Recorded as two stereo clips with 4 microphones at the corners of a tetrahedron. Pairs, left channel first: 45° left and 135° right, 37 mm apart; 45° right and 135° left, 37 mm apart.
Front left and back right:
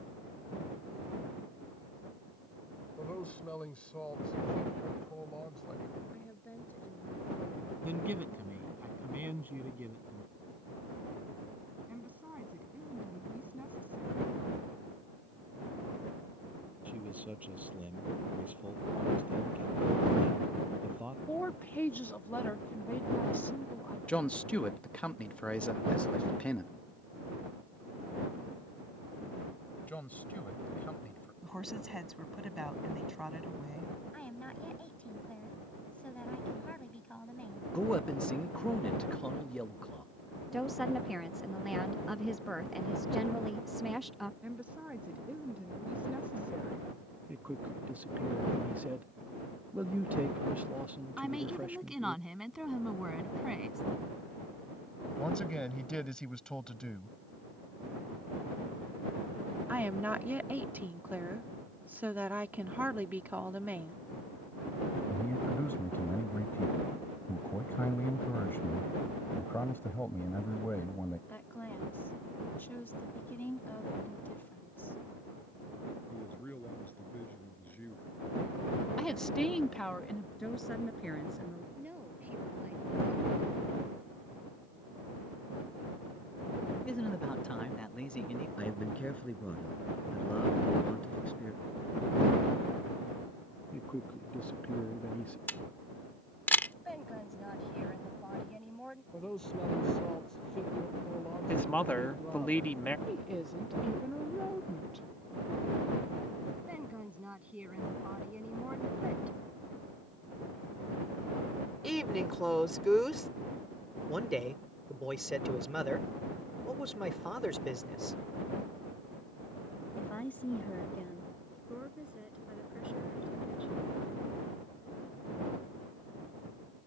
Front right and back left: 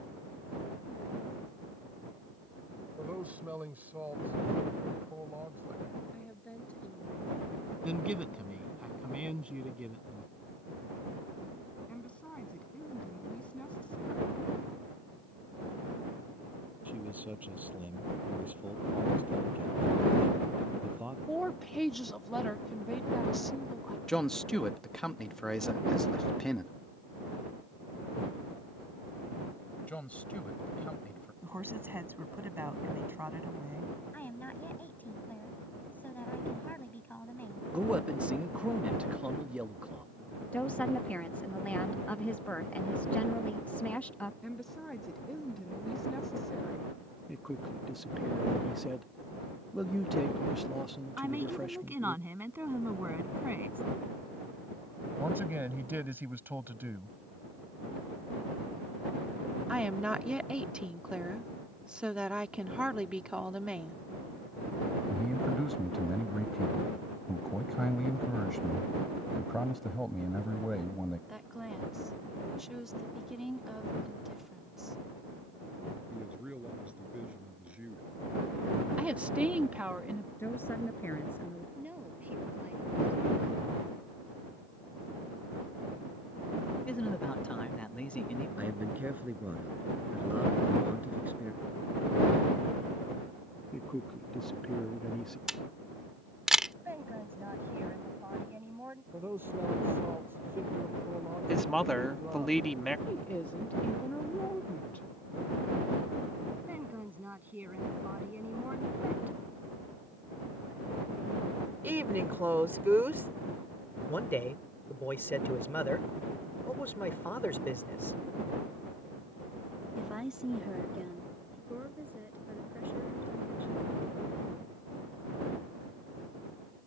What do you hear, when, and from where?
3.0 s a man speaking: 90° left; by 6.0 s 120° left
6.1 s a woman speaking: 10° left
7.8 s a man speaking: 165° right
11.9 s a woman speaking: 100° right
16.9 s a man speaking: straight behind
21.3 s a woman speaking: 40° left
24.1 s a man speaking: 25° left
29.9 s a man speaking: 5° left
31.4 s a woman speaking: 145° left
34.1 s a woman speaking: 10° right
37.7 s a man speaking: 100° left
40.5 s a woman speaking: 50° right
44.4 s a woman speaking: 120° right
47.3 s a man speaking: 140° right
51.2 s a woman speaking: 150° left
55.2 s a man speaking: 115° left
59.7 s a woman speaking: 165° right
65.1 s a man speaking: 45° left
71.3 s a woman speaking: 55° left
76.1 s a man speaking: 80° left
79.0 s a woman speaking: 115° left
80.4 s a woman speaking: 40° right
81.8 s a woman speaking: straight behind
86.8 s a man speaking: 5° right
88.6 s a man speaking: 95° left
93.7 s a man speaking: 30° left
95.5 s a camera shutter: 60° left
96.8 s a woman speaking: 130° left
99.1 s a man speaking: 120° left
101.5 s a woman speaking: 35° left
103.1 s a woman speaking: 50° right
106.7 s a woman speaking: 175° left
111.8 s a woman speaking: 145° left
114.1 s a man speaking: 55° right
120.0 s a woman speaking: 75° left
121.7 s a woman speaking: 165° left